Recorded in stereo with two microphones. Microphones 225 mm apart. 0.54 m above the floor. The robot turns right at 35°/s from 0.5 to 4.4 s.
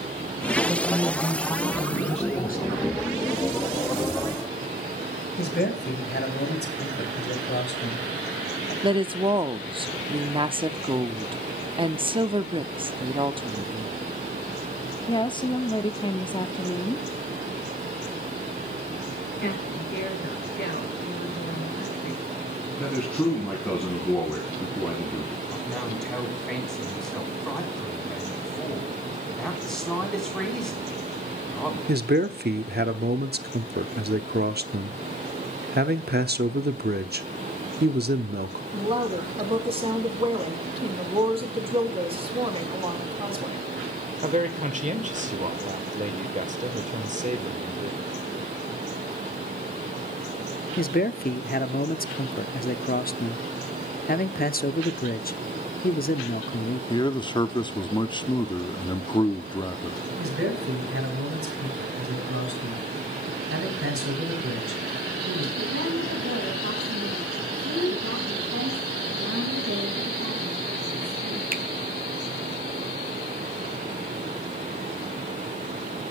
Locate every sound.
0.7 s a man speaking: 25° right, 5.5 m; by 2.9 s 55° left, 5.5 m
5.4 s a man speaking: 50° left (ahead or behind), 4 m
8.8 s a woman speaking: 25° right (ahead or behind), 0.6 m
15.1 s a woman speaking: 20° left (ahead or behind), 0.6 m
19.4 s a woman speaking: 45° left (ahead or behind), 7 m
22.8 s a man speaking: 5° left (ahead or behind), 4 m
25.4 s a man speaking: centre (ahead or behind), 5 m
31.9 s a man speaking: 45° right (ahead or behind), 0.9 m
38.7 s a woman speaking: 25° right (ahead or behind), 4.5 m
44.2 s a man speaking: 35° right (ahead or behind), 1.8 m
50.8 s a man speaking: 40° left (ahead or behind), 0.8 m
56.9 s a man speaking: 20° left (ahead or behind), 0.6 m
60.2 s a man speaking: 75° right (ahead or behind), 4.5 m
65.6 s a woman speaking: 75° right (ahead or behind), 5 m
71.5 s a finger snap: 40° right (ahead or behind), 1.4 m